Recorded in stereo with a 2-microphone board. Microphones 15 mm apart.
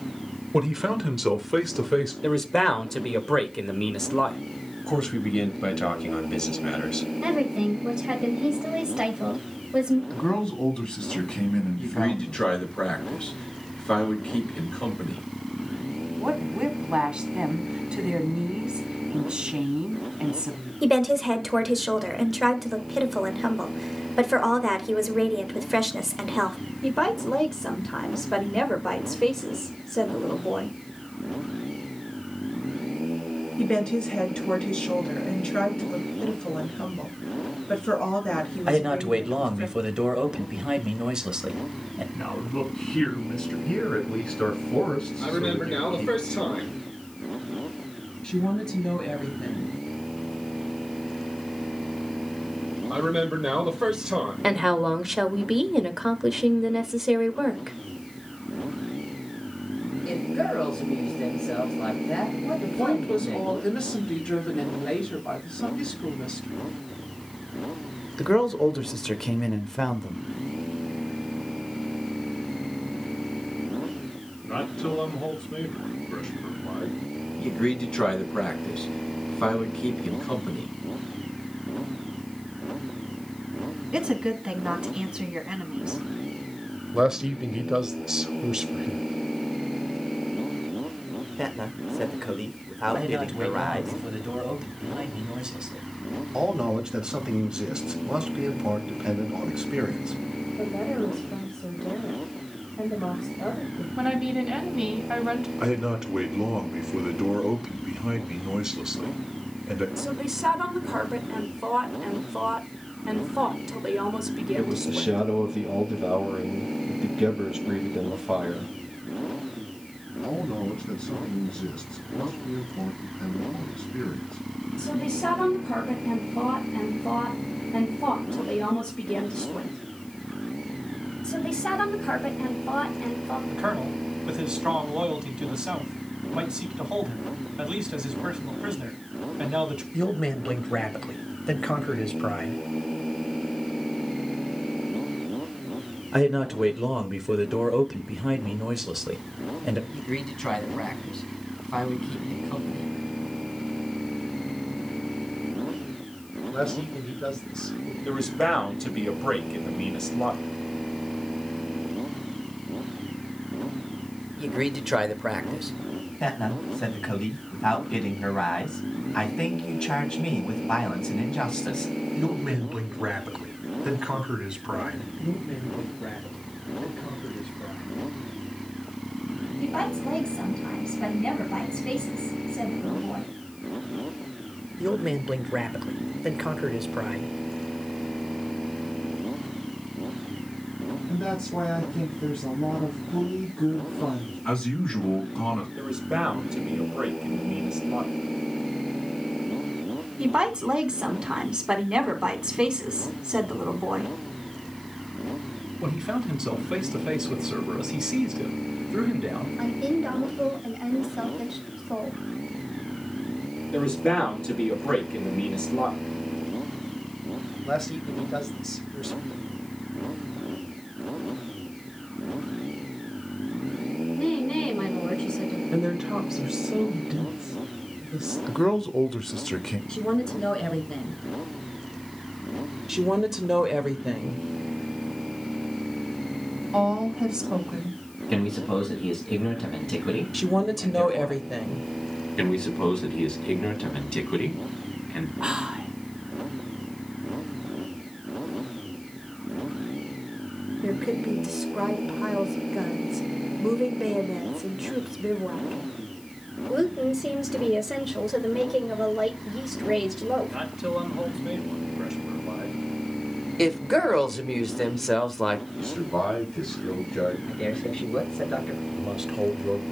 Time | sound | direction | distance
0.5 | a man speaking | 25° right (ahead or behind) | 1.1 m
2.2 | a man speaking | 25° left (ahead or behind) | 1.2 m
4.9 | a man speaking | 40° left (ahead or behind) | 1.4 m
7.2 | a woman speaking | 50° right (ahead or behind) | 1.5 m
10.1 | a man speaking | 65° left (ahead or behind) | 3.5 m
11.8 | a man speaking | 75° left (ahead or behind) | 5.5 m
16.2 | a woman speaking | 65° right (ahead or behind) | 2 m
20.8 | a woman speaking | 10° right (ahead or behind) | 1.2 m
26.8 | a woman speaking | 20° left (ahead or behind) | 1.1 m
33.6 | a woman speaking | 70° left (ahead or behind) | 4.5 m
38.7 | a man speaking | 50° right (ahead or behind) | 1.4 m
42.1 | a man speaking | 60° left (ahead or behind) | 3.5 m
43.7 | a man speaking | 70° left (ahead or behind) | 3.5 m
45.2 | a man speaking | 70° left (ahead or behind) | 6 m
48.2 | a woman speaking | 60° left (ahead or behind) | 5 m
52.9 | a man speaking | 40° right (ahead or behind) | 1.2 m
54.4 | a woman speaking | 20° right (ahead or behind) | 1.0 m
60.0 | a woman speaking | 75° left (ahead or behind) | 4.5 m
62.6 | a woman speaking | 75° left (ahead or behind) | 5 m
68.2 | a man speaking | 25° left (ahead or behind) | 1.0 m
74.4 | a man speaking | 65° left (ahead or behind) | 4.5 m
77.4 | a man speaking | 70° left (ahead or behind) | 3 m
83.9 | a woman speaking | 70° right (ahead or behind) | 2.5 m
86.9 | a man speaking | 40° right (ahead or behind) | 1.2 m
91.4 | a man speaking | 5° right (ahead or behind) | 1.0 m
92.9 | a man speaking | 55° right (ahead or behind) | 2.5 m
96.3 | a man speaking | 55° right (ahead or behind) | 2 m
100.6 | a woman speaking | 50° left (ahead or behind) | 1.7 m
104.0 | a woman speaking | 40° right (ahead or behind) | 2.5 m
105.6 | a man speaking | 40° right (ahead or behind) | 2.5 m
110.0 | a woman speaking | 25° right (ahead or behind) | 1.2 m
114.5 | a man speaking | 25° right (ahead or behind) | 2.0 m
120.2 | a man speaking | 75° left (ahead or behind) | 5 m
124.8 | a woman speaking | 80° left | 6 m
131.2 | a woman speaking | 60° left (ahead or behind) | 2.5 m
133.5 | a man speaking | 60° right (ahead or behind) | 3 m
139.9 | a man speaking | 50° left (ahead or behind) | 1.7 m
146.1 | a man speaking | 10° right (ahead or behind) | 0.9 m
149.9 | a man speaking | 45° left (ahead or behind) | 3.5 m
156.5 | a man speaking | 55° left (ahead or behind) | 4 m
158.1 | a man speaking | 30° left (ahead or behind) | 1.9 m
164.4 | a man speaking | 20° right (ahead or behind) | 0.9 m
166.2 | a man speaking | 60° left (ahead or behind) | 3 m
172.2 | a man speaking | 65° right (ahead or behind) | 2.5 m
175.2 | a man speaking | 65° left (ahead or behind) | 6 m
179.6 | a woman speaking | 65° left (ahead or behind) | 6.5 m
184.8 | a man speaking | 20° right (ahead or behind) | 0.9 m
191.1 | a woman speaking | 75° left (ahead or behind) | 3.5 m
194.4 | a man speaking | 70° left (ahead or behind) | 4.5 m
195.8 | a man speaking | 45° right (ahead or behind) | 1.3 m
200.2 | a woman speaking | 65° right (ahead or behind) | 2.5 m
205.8 | a man speaking | 35° right (ahead or behind) | 3 m
209.6 | a woman speaking | 25° right (ahead or behind) | 2.5 m
213.7 | a man speaking | 75° left (ahead or behind) | 6 m
217.7 | a man speaking | 20° left (ahead or behind) | 1.5 m
224.2 | a woman speaking | 70° left (ahead or behind) | 4 m
225.7 | a woman speaking | 30° right (ahead or behind) | 1.6 m
228.5 | a man speaking | 20° left (ahead or behind) | 0.8 m
229.9 | a woman speaking | 55° left (ahead or behind) | 5 m
232.9 | a woman speaking | 30° right (ahead or behind) | 1.0 m
236.7 | a woman speaking | 55° right (ahead or behind) | 2.5 m
238.3 | a man speaking | 50° left (ahead or behind) | 2.5 m
240.3 | a woman speaking | centre (ahead or behind) | 1.2 m
242.4 | a man speaking | 65° left (ahead or behind) | 2.5 m
245.4 | whispering | 60° right (ahead or behind) | 2.5 m
250.8 | a woman speaking | 20° right (ahead or behind) | 1.6 m
256.7 | a woman speaking | 5° right (ahead or behind) | 1.3 m
260.5 | a man speaking | 25° right (ahead or behind) | 1.8 m
263.6 | a woman speaking | 10° left (ahead or behind) | 0.9 m
265.8 | a man speaking | 40° left (ahead or behind) | 2.5 m
267.5 | a man speaking | 70° left (ahead or behind) | 3.5 m
268.9 | a man speaking | 40° right (ahead or behind) | 1.1 m